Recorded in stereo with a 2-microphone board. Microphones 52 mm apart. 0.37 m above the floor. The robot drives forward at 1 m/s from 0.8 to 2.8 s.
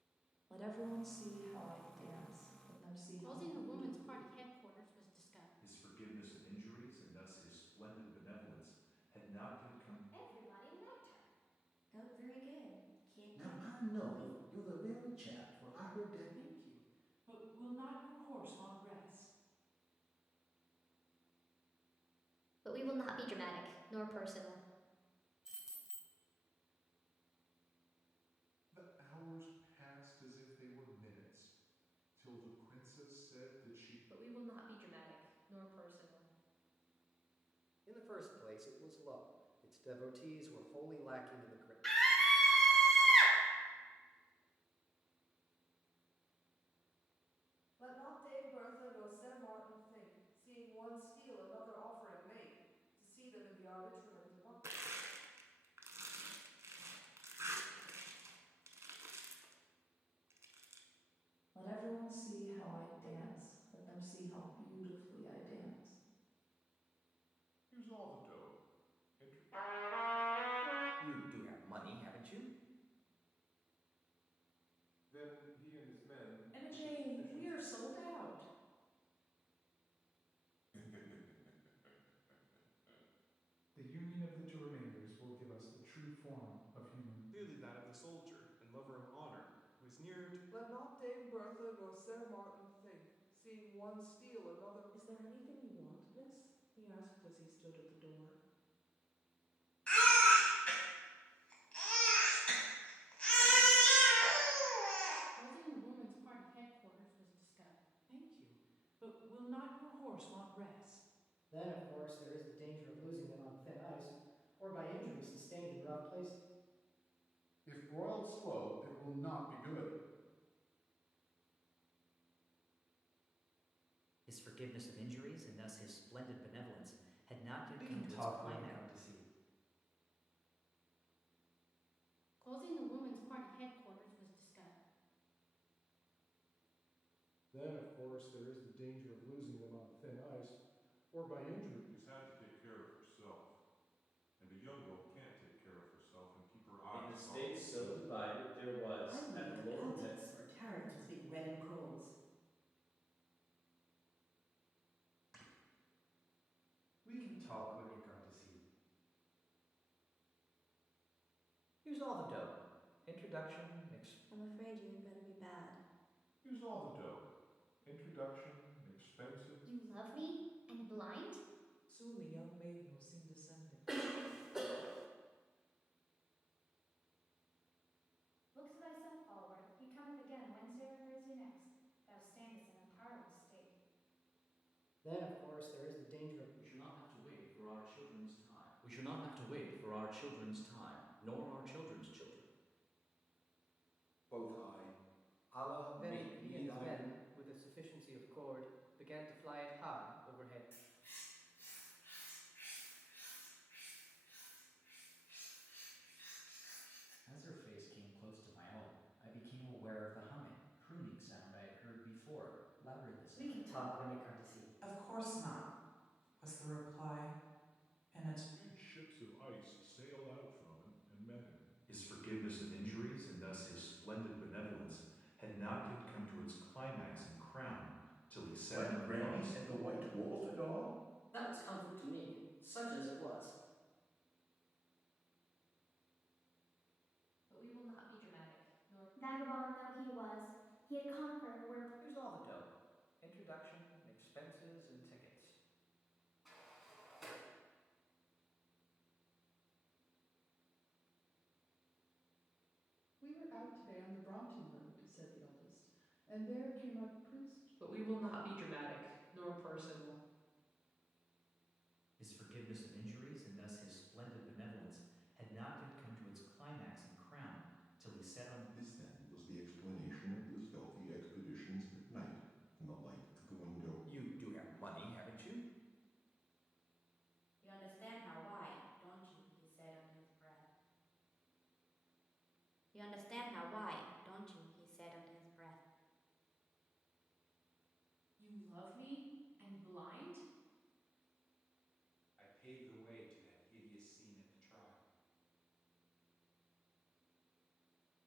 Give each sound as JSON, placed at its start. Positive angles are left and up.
{"t": 0.5, "sound": "a woman speaking", "side_deg": 5, "distance_m": 1.0}
{"t": 3.2, "sound": "a woman speaking", "side_deg": 10, "distance_m": 0.9}
{"t": 5.6, "sound": "a man speaking", "side_deg": 45, "distance_m": 1.2}
{"t": 10.1, "sound": "a woman speaking", "side_deg": 40, "distance_m": 1.6}
{"t": 11.9, "sound": "a woman speaking", "side_deg": 15, "distance_m": 2.5}
{"t": 13.3, "sound": "a man speaking", "side_deg": -5, "distance_m": 1.8}
{"t": 16.4, "sound": "a woman speaking", "side_deg": -45, "distance_m": 3.0}
{"t": 22.6, "sound": "a woman speaking", "side_deg": 0, "distance_m": 0.8}
{"t": 25.4, "sound": "keys jangling", "side_deg": -15, "distance_m": 1.2}
{"t": 28.7, "sound": "a man speaking", "side_deg": -60, "distance_m": 1.7}
{"t": 34.1, "sound": "a woman speaking", "side_deg": -45, "distance_m": 1.2}
{"t": 37.9, "sound": "a man speaking", "side_deg": -10, "distance_m": 0.8}
{"t": 41.8, "sound": "a scream", "side_deg": 5, "distance_m": 0.9}
{"t": 47.8, "sound": "a woman speaking", "side_deg": 40, "distance_m": 2.0}
{"t": 54.6, "sound": "crushing", "side_deg": -65, "distance_m": 0.6}
{"t": 61.5, "sound": "a woman speaking", "side_deg": 50, "distance_m": 1.6}
{"t": 67.7, "sound": "a man speaking", "side_deg": 35, "distance_m": 1.4}
{"t": 69.5, "sound": "a trumpet", "side_deg": 35, "distance_m": 1.5}
{"t": 71.0, "sound": "a man speaking", "side_deg": -30, "distance_m": 0.9}
{"t": 75.1, "sound": "a man speaking", "side_deg": 35, "distance_m": 2.5}
{"t": 76.5, "sound": "a woman speaking", "side_deg": 50, "distance_m": 3.0}
{"t": 80.7, "sound": "laughter", "side_deg": 40, "distance_m": 1.7}
{"t": 83.8, "sound": "a man speaking", "side_deg": 5, "distance_m": 1.7}
{"t": 87.3, "sound": "a man speaking", "side_deg": -5, "distance_m": 0.9}
{"t": 90.5, "sound": "a woman speaking", "side_deg": 20, "distance_m": 0.8}
{"t": 94.9, "sound": "a woman speaking", "side_deg": -15, "distance_m": 0.9}
{"t": 99.9, "sound": "a baby crying", "side_deg": 25, "distance_m": 1.5}
{"t": 105.3, "sound": "a woman speaking", "side_deg": -45, "distance_m": 1.1}
{"t": 108.1, "sound": "a woman speaking", "side_deg": -15, "distance_m": 1.0}
{"t": 111.5, "sound": "a man speaking", "side_deg": 25, "distance_m": 2.5}
{"t": 117.7, "sound": "a man speaking", "side_deg": 35, "distance_m": 1.6}
{"t": 124.3, "sound": "a man speaking", "side_deg": -5, "distance_m": 0.8}
{"t": 127.8, "sound": "a man speaking", "side_deg": -15, "distance_m": 1.9}
{"t": 132.4, "sound": "a woman speaking", "side_deg": 30, "distance_m": 1.2}
{"t": 137.5, "sound": "a man speaking", "side_deg": 20, "distance_m": 0.9}
{"t": 141.9, "sound": "a man speaking", "side_deg": 25, "distance_m": 2.5}
{"t": 146.9, "sound": "a man speaking", "side_deg": 40, "distance_m": 1.5}
{"t": 149.1, "sound": "a woman speaking", "side_deg": -40, "distance_m": 3.0}
{"t": 155.3, "sound": "snoring", "side_deg": 0, "distance_m": 3.0}
{"t": 157.1, "sound": "a man speaking", "side_deg": 15, "distance_m": 2.5}
{"t": 161.8, "sound": "a man speaking", "side_deg": -10, "distance_m": 0.9}
{"t": 164.3, "sound": "a woman speaking", "side_deg": 5, "distance_m": 0.9}
{"t": 166.4, "sound": "a man speaking", "side_deg": 25, "distance_m": 2.0}
{"t": 169.7, "sound": "a woman speaking", "side_deg": -25, "distance_m": 1.2}
{"t": 171.9, "sound": "a woman speaking", "side_deg": 25, "distance_m": 1.2}
{"t": 173.9, "sound": "a cough", "side_deg": -10, "distance_m": 0.8}
{"t": 178.5, "sound": "a woman speaking", "side_deg": 20, "distance_m": 2.0}
{"t": 185.0, "sound": "a man speaking", "side_deg": 30, "distance_m": 1.0}
{"t": 186.6, "sound": "a man speaking", "side_deg": -15, "distance_m": 3.0}
{"t": 188.8, "sound": "a man speaking", "side_deg": -5, "distance_m": 0.9}
{"t": 194.3, "sound": "a man speaking", "side_deg": 40, "distance_m": 1.5}
{"t": 196.0, "sound": "a man speaking", "side_deg": -25, "distance_m": 0.9}
{"t": 200.7, "sound": "a bird", "side_deg": 45, "distance_m": 1.3}
{"t": 207.3, "sound": "a man speaking", "side_deg": 60, "distance_m": 2.0}
{"t": 213.4, "sound": "a man speaking", "side_deg": 15, "distance_m": 1.6}
{"t": 214.8, "sound": "a woman speaking", "side_deg": 15, "distance_m": 3.0}
{"t": 218.6, "sound": "a man speaking", "side_deg": 20, "distance_m": 0.8}
{"t": 221.9, "sound": "a man speaking", "side_deg": 30, "distance_m": 1.6}
{"t": 228.7, "sound": "a man speaking", "side_deg": -35, "distance_m": 1.8}
{"t": 231.3, "sound": "a man speaking", "side_deg": 45, "distance_m": 2.5}
{"t": 237.5, "sound": "a woman speaking", "side_deg": 55, "distance_m": 2.0}
{"t": 239.2, "sound": "a woman speaking", "side_deg": 45, "distance_m": 2.5}
{"t": 242.0, "sound": "a man speaking", "side_deg": 55, "distance_m": 1.4}
{"t": 246.4, "sound": "a sliding door", "side_deg": 0, "distance_m": 1.6}
{"t": 253.2, "sound": "a woman speaking", "side_deg": 35, "distance_m": 1.4}
{"t": 257.8, "sound": "a woman speaking", "side_deg": -25, "distance_m": 1.6}
{"t": 262.2, "sound": "a man speaking", "side_deg": -5, "distance_m": 1.9}
{"t": 268.7, "sound": "a man speaking", "side_deg": 20, "distance_m": 1.5}
{"t": 274.1, "sound": "a man speaking", "side_deg": 35, "distance_m": 1.0}
{"t": 277.6, "sound": "a woman speaking", "side_deg": 35, "distance_m": 2.0}
{"t": 282.9, "sound": "a woman speaking", "side_deg": 10, "distance_m": 0.8}
{"t": 288.4, "sound": "a woman speaking", "side_deg": -45, "distance_m": 2.5}
{"t": 292.4, "sound": "a man speaking", "side_deg": 15, "distance_m": 2.5}